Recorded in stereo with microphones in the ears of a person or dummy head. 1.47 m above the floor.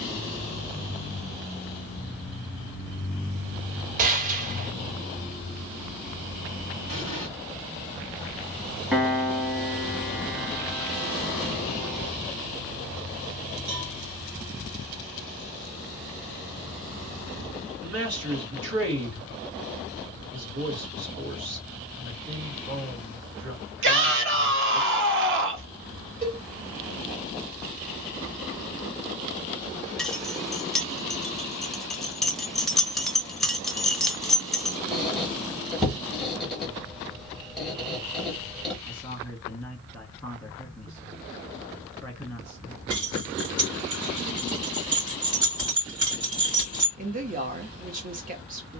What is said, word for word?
The master is betrayed. His voice was hoarse, and a thin foam dropped. Get off! I saw her the night thy father hurt me so, for I could not sleep. In the yard, which was kept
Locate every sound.
4.0 s a gunshot: 50° right (ahead or behind), 0.7 m
6.9 s an explosion: 35° right (ahead or behind), 1.9 m
8.9 s a piano: 5° right (ahead or behind), 0.6 m
13.7 s a cowbell: 70° right (ahead or behind), 1.4 m
17.8 s a man speaking: 65° right (ahead or behind), 2 m
23.8 s a shout: 70° right (ahead or behind), 1.1 m
26.2 s a cowbell: 45° right (ahead or behind), 2 m
30.0 s keys jangling: centre (ahead or behind), 0.5 m
34.9 s a squeak: centre (ahead or behind), 0.8 m
38.9 s a man speaking: 5° right (ahead or behind), 1.1 m
42.9 s keys jangling: 25° right (ahead or behind), 1.8 m
47.0 s a woman speaking: 40° right (ahead or behind), 0.8 m